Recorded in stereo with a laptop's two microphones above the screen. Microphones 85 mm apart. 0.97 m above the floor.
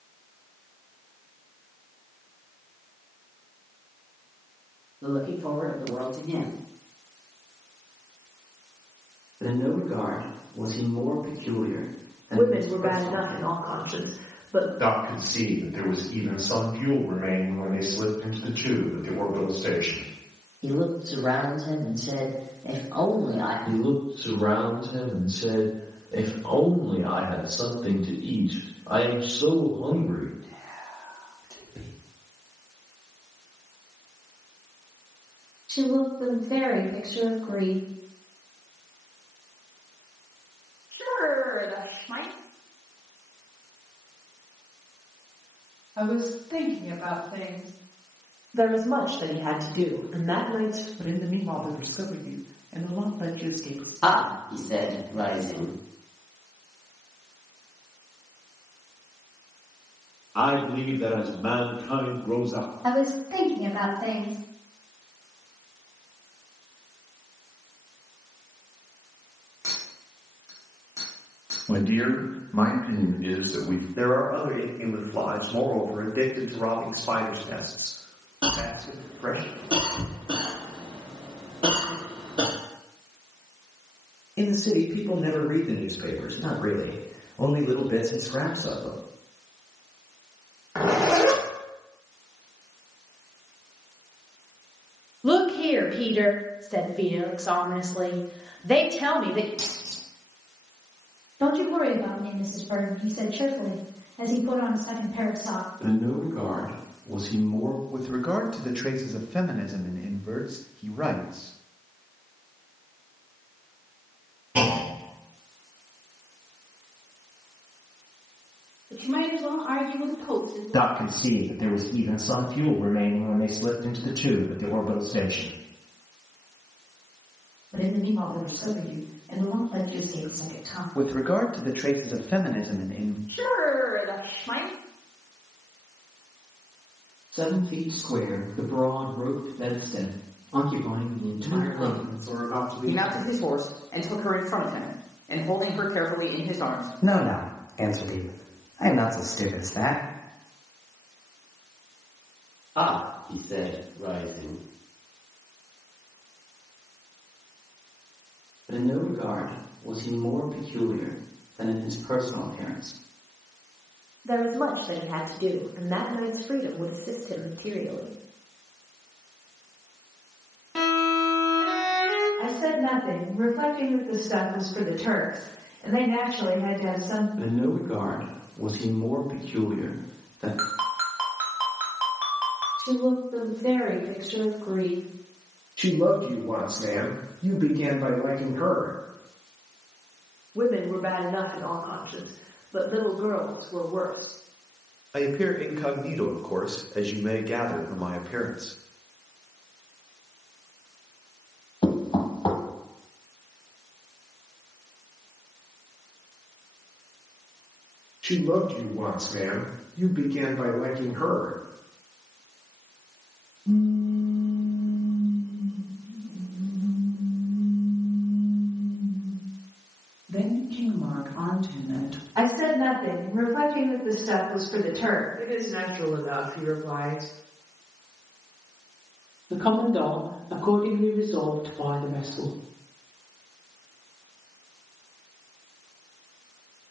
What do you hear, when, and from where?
5.0 s a woman speaking: 65° right (ahead or behind), 1.1 m
9.4 s a man speaking: 35° right (ahead or behind), 1.3 m
12.3 s a woman speaking: 25° right (ahead or behind), 0.7 m
14.8 s a man speaking: 55° right (ahead or behind), 1.5 m
20.6 s a man speaking: 45° right (ahead or behind), 1.5 m
23.6 s a man speaking: 70° right (ahead or behind), 1.8 m
30.4 s whispering: 40° right (ahead or behind), 1.4 m
35.7 s a woman speaking: 45° right (ahead or behind), 0.9 m
40.9 s a woman speaking: 25° right (ahead or behind), 0.7 m
46.0 s a woman speaking: 60° right (ahead or behind), 1.2 m
48.5 s a woman speaking: 35° right (ahead or behind), 1.0 m
51.0 s a woman speaking: 20° right (ahead or behind), 0.9 m
54.0 s a woman speaking: 10° left (ahead or behind), 1.0 m
60.4 s a man speaking: 5° right (ahead or behind), 1.1 m
62.8 s a woman speaking: 50° right (ahead or behind), 1.6 m
69.6 s a clink: 40° right (ahead or behind), 0.7 m
71.7 s a man speaking: 20° left (ahead or behind), 0.6 m
74.0 s a man speaking: 25° right (ahead or behind), 0.7 m
78.4 s a cough: 70° right (ahead or behind), 0.9 m
84.4 s a man speaking: 35° left (ahead or behind), 0.9 m
90.8 s a zipper: 45° right (ahead or behind), 1.4 m
95.2 s a woman speaking: centre (ahead or behind), 0.5 m
99.6 s a dropped coin: 20° right (ahead or behind), 1.8 m
101.4 s a woman speaking: 70° right (ahead or behind), 1.6 m
105.8 s a man speaking: 55° right (ahead or behind), 1.7 m
107.9 s a man speaking: 5° right (ahead or behind), 0.6 m
114.5 s a clunk: 15° right (ahead or behind), 0.7 m
118.9 s a woman speaking: 20° right (ahead or behind), 1.0 m
120.7 s a man speaking: 50° left (ahead or behind), 0.9 m
127.7 s a woman speaking: 45° right (ahead or behind), 1.5 m
130.9 s a man speaking: 15° left (ahead or behind), 0.6 m
133.3 s a woman speaking: 25° left (ahead or behind), 0.5 m
137.3 s a man speaking: 70° right (ahead or behind), 0.8 m
141.4 s a man speaking: 25° right (ahead or behind), 0.9 m
142.9 s a man speaking: 40° left (ahead or behind), 0.5 m
147.0 s a man speaking: 40° left (ahead or behind), 0.6 m
152.8 s a woman speaking: 75° right (ahead or behind), 1.8 m
158.7 s a man speaking: 60° right (ahead or behind), 1.7 m
164.2 s a woman speaking: 25° right (ahead or behind), 0.6 m
170.8 s a violin: 5° right (ahead or behind), 1.0 m
172.4 s a woman speaking: 45° right (ahead or behind), 1.4 m
177.4 s a man speaking: 10° right (ahead or behind), 0.8 m
180.6 s a ringtone: 30° right (ahead or behind), 1.0 m
182.8 s a woman speaking: 45° right (ahead or behind), 1.1 m
185.8 s a man speaking: 55° right (ahead or behind), 0.6 m
190.6 s a woman speaking: 20° right (ahead or behind), 0.7 m
195.1 s a man speaking: 5° right (ahead or behind), 0.6 m
201.8 s knocking: 70° left (ahead or behind), 0.6 m
208.2 s a man speaking: 10° right (ahead or behind), 0.6 m
213.7 s a pop: 25° right (ahead or behind), 0.8 m
220.3 s a woman speaking: 80° right, 1.9 m
222.3 s a woman speaking: 45° right (ahead or behind), 1.8 m
225.4 s a woman speaking: 40° right (ahead or behind), 1.7 m
229.5 s a woman speaking: 70° right (ahead or behind), 1.9 m